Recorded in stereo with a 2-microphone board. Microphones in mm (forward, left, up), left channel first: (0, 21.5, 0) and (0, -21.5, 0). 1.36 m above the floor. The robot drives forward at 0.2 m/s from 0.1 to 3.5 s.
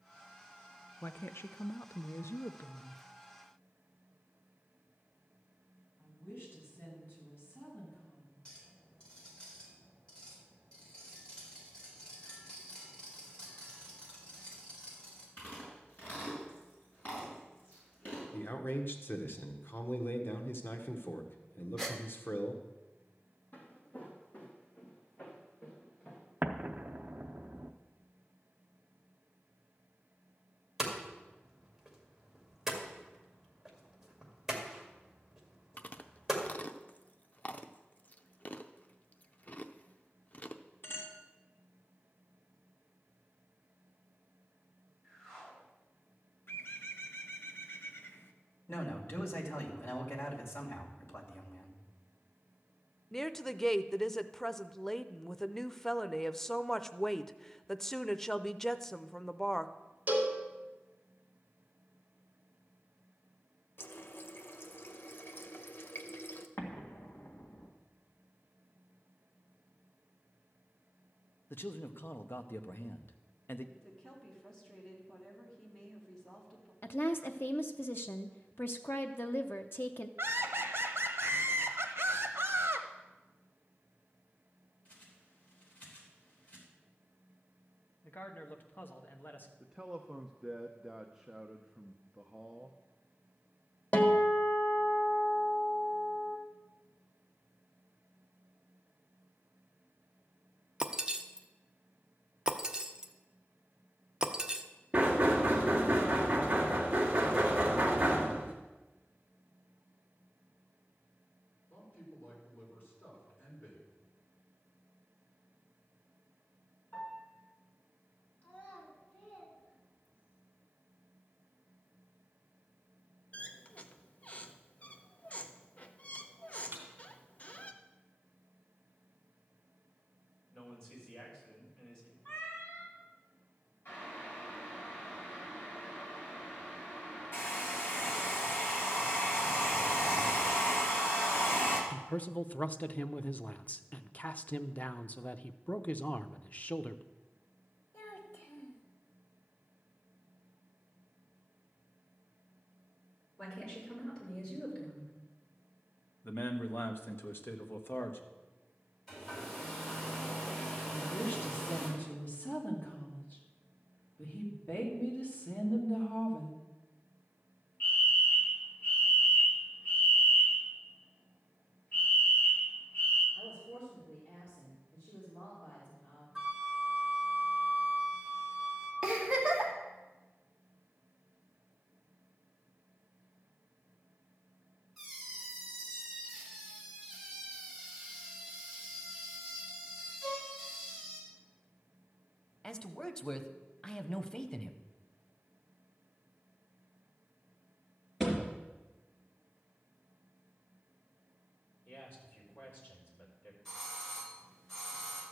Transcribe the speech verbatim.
Why can't she come out to me as you have done? I wish to send to a Southern colony. The outraged citizen calmly laid down his knife and fork and looked at his frill. No, no, do as I tell you, and I will get out of it somehow, replied the young man. Near to the gate that is at present laden with a new felony of so much weight that soon it shall be jetsam from the bar. The children of Connell got the upper hand, and the... The Kelpie frustrated whatever he may have resolved upon. At last a famous physician prescribed the liver taken... The gardener looked puzzled and let us... The telephone's dead, Dad shouted from the hall. Sees the accident and is and Percival thrust at him with his lance and cast him down so that he broke his arm and his shoulder. Why can't she come out to me as you have done? The man relapsed into a state of lethargy. I wished to send him to a Southern college, but he begged me to send him to Harvard. I was fortunately absent, and she was mollified to know. As to Wordsworth, I have no faith in him. He asked a few questions, but they're...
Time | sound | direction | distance
1.0 | a woman speaking | 65° left (ahead or behind) | 0.5 m
6.0 | a woman speaking | 50° left (ahead or behind) | 6 m
8.4 | a clink | 20° left (ahead or behind) | 4 m
15.4 | chewing | 35° left (ahead or behind) | 6.5 m
18.3 | a man speaking | 60° left (ahead or behind) | 1.0 m
21.8 | a gasp | 5° left (ahead or behind) | 1.5 m
23.5 | footsteps | 45° left (ahead or behind) | 2.5 m
26.4 | an explosion | 40° right (ahead or behind) | 0.7 m
30.8 | hammering | 10° right (ahead or behind) | 2 m
35.8 | chewing | 40° left (ahead or behind) | 0.6 m
40.8 | a clink | 60° left (ahead or behind) | 3 m
45.0 | a whoosh | 10° left (ahead or behind) | 4 m
46.5 | a bird | 65° left (ahead or behind) | 0.8 m
48.7 | a man speaking | 80° left | 2.5 m
53.1 | a woman speaking | 10° left (ahead or behind) | 0.5 m
60.1 | a cowbell | 40° right (ahead or behind) | 2 m
63.8 | a running tap | 60° left (ahead or behind) | 0.7 m
66.6 | an explosion | 80° left | 1.6 m
71.5 | a man speaking | 55° left (ahead or behind) | 0.7 m
73.8 | a woman speaking | 10° left (ahead or behind) | 3 m
76.8 | a woman speaking | 60° left (ahead or behind) | 0.6 m
80.2 | laughter | 70° right (ahead or behind) | 1.3 m
84.8 | a bird | 35° left (ahead or behind) | 3 m
88.0 | a man speaking | 45° left (ahead or behind) | 1.1 m
89.6 | a man speaking | 10° right (ahead or behind) | 0.6 m
93.9 | a guitar | 45° left (ahead or behind) | 1.3 m
100.8 | breaking glass | 20° right (ahead or behind) | 0.7 m
104.9 | knocking | 35° right (ahead or behind) | 2.5 m
111.7 | a man speaking | 40° left (ahead or behind) | 5.5 m
116.9 | a piano | 50° left (ahead or behind) | 6 m
118.4 | a child speaking | 35° left (ahead or behind) | 5.5 m
123.3 | a squeak | 30° left (ahead or behind) | 0.7 m
126.7 | a snare drum | 50° right (ahead or behind) | 2.5 m
130.5 | a man speaking | 15° left (ahead or behind) | 6 m
132.2 | a cat meowing | 60° left (ahead or behind) | 3.5 m
133.8 | boiling | 50° left (ahead or behind) | 5 m
137.3 | a hair dryer | 55° left (ahead or behind) | 2.5 m
141.9 | a man speaking | 40° left (ahead or behind) | 0.5 m
147.9 | a child speaking | 65° left (ahead or behind) | 2.5 m
153.4 | a woman speaking | 20° left (ahead or behind) | 5.5 m
156.2 | a man speaking | 60° left (ahead or behind) | 1.2 m
159.1 | a hair dryer | 15° left (ahead or behind) | 6.5 m
160.9 | a woman speaking | 40° left (ahead or behind) | 2.5 m
167.8 | a fire alarm | 40° left (ahead or behind) | 2 m
173.3 | a woman speaking | 35° left (ahead or behind) | 3 m
176.3 | a flute | 15° right (ahead or behind) | 2.5 m
179.0 | a giggle | 20° right (ahead or behind) | 2.5 m
185.0 | a squeak | 5° right (ahead or behind) | 3.5 m
190.2 | a violin | 30° left (ahead or behind) | 5.5 m
192.6 | a man speaking | 20° left (ahead or behind) | 0.8 m
198.2 | a thud | 5° left (ahead or behind) | 4 m
201.8 | a man speaking | 50° left (ahead or behind) | 4 m
203.7 | a doorbell | 10° left (ahead or behind) | 5 m